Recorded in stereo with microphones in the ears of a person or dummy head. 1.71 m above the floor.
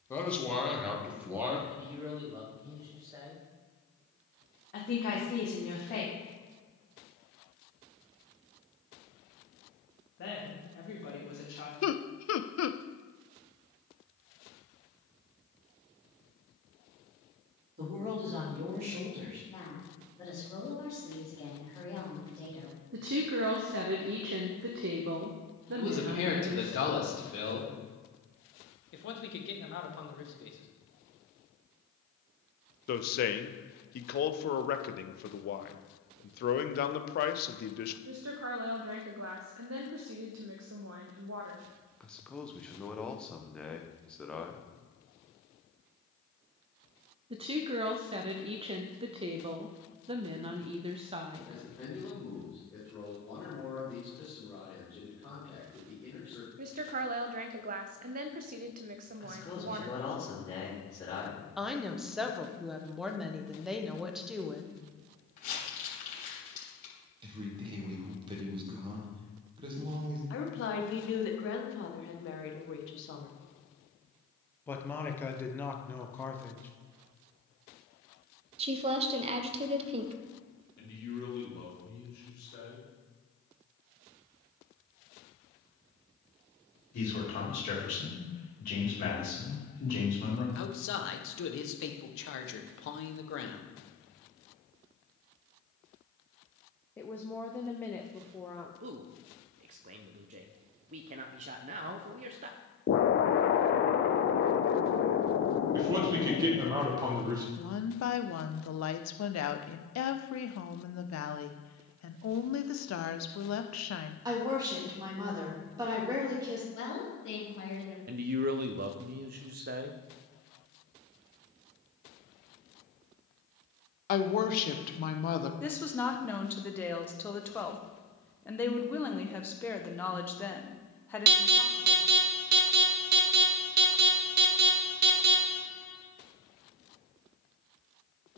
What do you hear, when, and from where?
0.1 s a man speaking: 15° left (ahead or behind), 1.5 m; by 1.6 s 15° right (ahead or behind), 2 m
1.7 s a man speaking: 20° right (ahead or behind), 2.5 m
4.7 s a woman speaking: 45° left (ahead or behind), 1.6 m
10.2 s a woman speaking: 60° left (ahead or behind), 2 m
11.8 s laughter: 75° left (ahead or behind), 0.6 m
17.8 s a man speaking: 50° right (ahead or behind), 3.5 m
19.5 s a woman speaking: 20° left (ahead or behind), 3.5 m
22.9 s a woman speaking: 60° right (ahead or behind), 0.7 m
25.8 s a man speaking: 80° left, 2.5 m
28.9 s a man speaking: 65° left (ahead or behind), 1.5 m
32.9 s a man speaking: 55° left (ahead or behind), 0.7 m
38.0 s a woman speaking: 80° right, 0.8 m
42.0 s a man speaking: 5° left (ahead or behind), 0.7 m
47.3 s a woman speaking: 30° right (ahead or behind), 0.5 m
51.5 s a man speaking: 15° left (ahead or behind), 4 m
56.6 s a woman speaking: 45° right (ahead or behind), 0.6 m
59.2 s a man speaking: 20° left (ahead or behind), 3.5 m
61.6 s a woman speaking: 5° right (ahead or behind), 0.9 m
65.4 s crumpling: 45° left (ahead or behind), 3.5 m
67.2 s a man speaking: 30° right (ahead or behind), 1.6 m
70.3 s a woman speaking: 75° left (ahead or behind), 1.7 m
74.7 s a man speaking: 15° left (ahead or behind), 1.1 m
78.6 s a woman speaking: 35° right (ahead or behind), 0.9 m
80.8 s a man speaking: 55° left (ahead or behind), 2.5 m
86.9 s a man speaking: 45° left (ahead or behind), 3 m
90.5 s a man speaking: 75° left (ahead or behind), 1.1 m
97.0 s a woman speaking: 10° left (ahead or behind), 0.6 m
98.8 s a man speaking: 35° right (ahead or behind), 0.6 m
102.9 s an explosion: 55° left (ahead or behind), 0.7 m
105.7 s a man speaking: 20° right (ahead or behind), 1.7 m
107.6 s a woman speaking: 75° left (ahead or behind), 0.6 m
114.2 s a woman speaking: 25° right (ahead or behind), 2 m
116.7 s a woman speaking: 70° left (ahead or behind), 3 m
118.1 s a man speaking: 50° right (ahead or behind), 0.6 m
124.1 s a woman speaking: 50° left (ahead or behind), 0.8 m
125.6 s a woman speaking: 10° left (ahead or behind), 0.9 m
131.3 s an alarm: 55° right (ahead or behind), 1.2 m